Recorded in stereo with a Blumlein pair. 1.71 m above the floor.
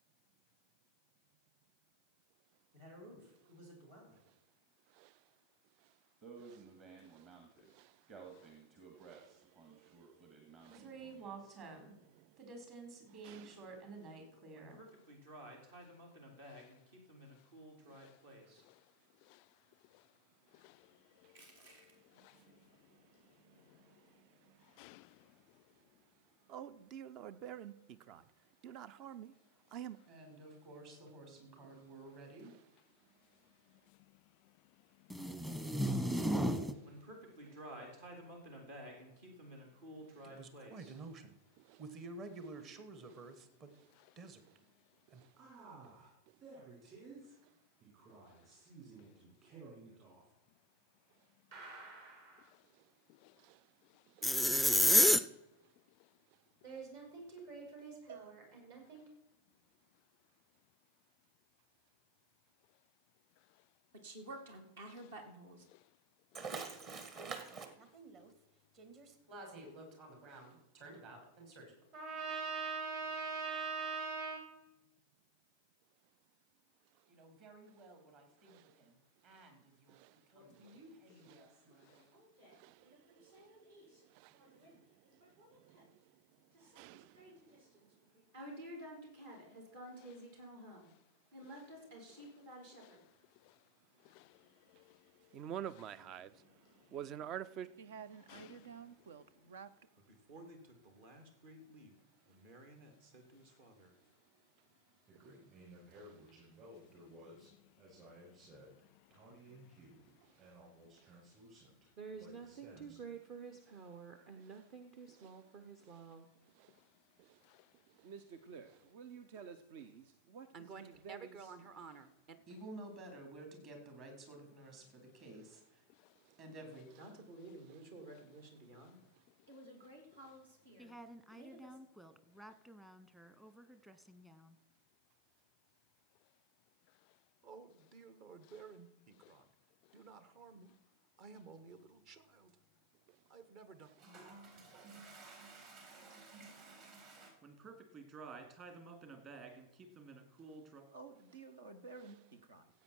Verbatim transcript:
It had a roof. It was a dwelling. Those in the van were mounted, galloping two abreast upon the sure-footed mountain. Three walked home, the distance being short and the night clear. Perfectly dry, tie them up in a bag and keep them in a cool, dry place. "Oh, dear Lord Baron," he cried, "do not harm me. I am..." And, of course, the horse and cart were ready. When perfectly dry, tie them up in a bag and keep them in a cool, dry place. It was quite an ocean, with the irregular shores of earth, but desert. And "Ah, there it is," he cried, seizing it and carrying it off. There is nothing too great for his power, and nothing... But she worked on at her buttonholes. Nothing loath, Ginger's... Lassie looked on the ground, turned about, and searched. You know very well what I think of him, and of your becoming. What do you hate us, man? Okay, you're saying of ease. Our dear Doctor Cabot has gone to his eternal home, and left us as sheep without a shepherd. In one of my hives was an artificial... He had an eiderdown quilt wrapped... But before they took the last great leap, the marionette said to his father, "The great name of hair which enveloped her was, as I have said, tawny in hue and almost translucent. There is like nothing too great for his power, and nothing too small for his love." Mister Clerk, will you tell us, please, what... I'm going to give every girl on her honor. And he will know better where to get the right sort of nurse for the case. And every... Not to believe in mutual recognition beyond. It was a great hollow sphere. She had an eiderdown quilt wrapped around her over her dressing gown. "Oh, dear Lord Baron," he cried, "do not harm me. I am only a little child. I've never done..." When perfectly dry, tie them up in a bag and keep them in a cool dry... "Oh, dear Lord Baron," he cried,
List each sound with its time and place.
2.7 s a man speaking: 70° right, 6.5 m
6.2 s a man speaking: 35° right, 2 m
10.7 s a woman speaking: 40° right, 4.5 m
14.5 s a man speaking: 65° right, 3.5 m
21.3 s crushing: 65° right, 3.5 m
26.5 s a man speaking: 40° right, 0.7 m
30.1 s a woman speaking: 45° right, 5 m
35.1 s tape being pulled: 10° right, 1.1 m
36.8 s a man speaking: 60° right, 3.5 m
40.2 s a man speaking: 30° right, 1.4 m
45.4 s a man speaking: 40° right, 5.5 m
51.5 s a gunshot: 55° right, 4 m
54.2 s a zipper: straight ahead, 0.5 m
56.6 s a woman speaking: 60° right, 6 m
58.1 s a cowbell: 65° right, 1.0 m
63.9 s a woman speaking: 60° right, 2.5 m
66.3 s a rattle: 35° right, 1.8 m
67.8 s a woman speaking: 40° right, 2.5 m
69.3 s a woman speaking: 45° right, 6 m
71.9 s a trumpet: 50° right, 5 m
77.1 s a woman speaking: 45° right, 4 m
80.3 s a woman speaking: 55° right, 8 m
82.1 s a woman speaking: 65° right, 7.5 m
88.3 s a woman speaking: 60° right, 5.5 m
95.3 s a man speaking: 35° right, 0.6 m
97.8 s a woman speaking: 60° right, 0.7 m
100.0 s a man speaking: 55° right, 2.5 m
105.1 s a man speaking: 35° right, 6.5 m
112.0 s a woman speaking: 40° right, 1.1 m
118.0 s a man speaking: 50° right, 0.8 m
120.5 s a woman speaking: 40° right, 1.2 m
122.5 s a woman speaking: 40° right, 4 m
127.0 s a man speaking: 60° right, 3 m
129.5 s a woman speaking: 70° right, 3 m
130.8 s a woman speaking: 5° right, 1.1 m
137.4 s a man speaking: 40° right, 1.3 m
144.0 s a toilet flushing: 45° right, 4 m
147.4 s a man speaking: 30° right, 3 m
150.9 s a man speaking: 70° right, 1.4 m